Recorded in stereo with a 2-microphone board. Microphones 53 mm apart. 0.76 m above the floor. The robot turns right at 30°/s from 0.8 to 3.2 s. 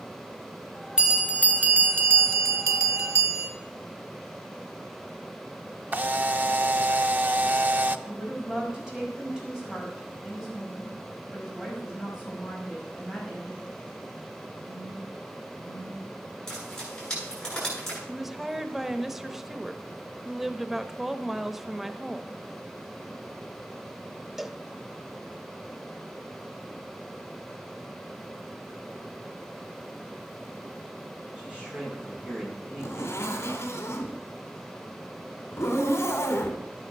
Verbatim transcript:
He would have loved to take them to his heart and his home, but his wife was not so minded, and that ended. He was hired by a Mister Stewart, who lived about twelve miles from my home. She shrank from hearing anything.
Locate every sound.
1.0 s a bell: 170° right, 1.7 m; by 3.5 s 100° right, 1.7 m
5.9 s a camera shutter: 30° right (ahead or behind), 0.6 m
8.1 s a woman speaking: 15° right (ahead or behind), 5.5 m
14.6 s a phone buzzing: 55° left (ahead or behind), 3.5 m
16.5 s frying: 10° left (ahead or behind), 9.5 m
18.1 s a woman speaking: 5° right (ahead or behind), 0.8 m
24.4 s a cowbell: 5° right (ahead or behind), 0.6 m
31.4 s a man speaking: 15° right (ahead or behind), 6.5 m
32.8 s a zipper: 50° left (ahead or behind), 2.5 m